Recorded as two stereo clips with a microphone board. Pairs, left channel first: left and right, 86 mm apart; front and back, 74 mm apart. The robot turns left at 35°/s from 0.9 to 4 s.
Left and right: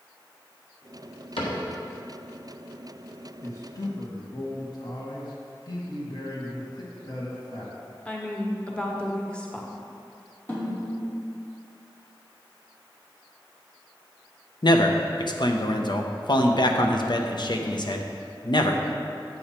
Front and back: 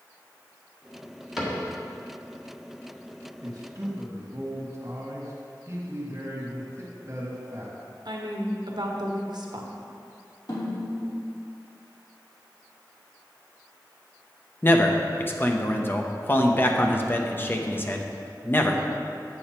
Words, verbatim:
His stupid rolled eyes, deeply buried in a thick bed of fat. I mean, about the weak spot. Never, exclaimed Lorenzo, falling back on his bed and shaking his head. Never.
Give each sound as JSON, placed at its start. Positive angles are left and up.
{"t": 1.4, "sound": "a cupboard door", "azimuth_deg": 95, "distance_m": 1.5}
{"t": 3.4, "sound": "a man speaking", "azimuth_deg": 150, "distance_m": 1.8}
{"t": 8.1, "sound": "a woman speaking", "azimuth_deg": 170, "distance_m": 1.2}
{"t": 10.5, "sound": "a snare drum", "azimuth_deg": 25, "distance_m": 3.0}
{"t": 14.6, "sound": "a man speaking", "azimuth_deg": 60, "distance_m": 0.8}